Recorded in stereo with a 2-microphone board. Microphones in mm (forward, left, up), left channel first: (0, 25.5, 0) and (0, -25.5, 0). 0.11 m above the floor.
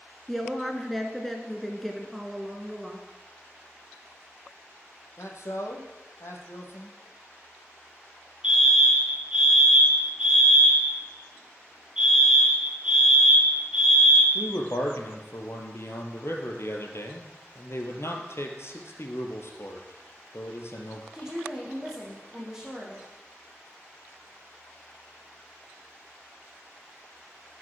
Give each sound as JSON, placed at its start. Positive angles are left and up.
{"t": 0.3, "sound": "a woman speaking", "side_deg": 0, "distance_m": 1.6}
{"t": 5.2, "sound": "a man speaking", "side_deg": 65, "distance_m": 3.5}
{"t": 8.4, "sound": "a fire alarm", "side_deg": -15, "distance_m": 4.0}
{"t": 14.3, "sound": "a man speaking", "side_deg": 55, "distance_m": 2.5}
{"t": 21.1, "sound": "a woman speaking", "side_deg": -10, "distance_m": 5.5}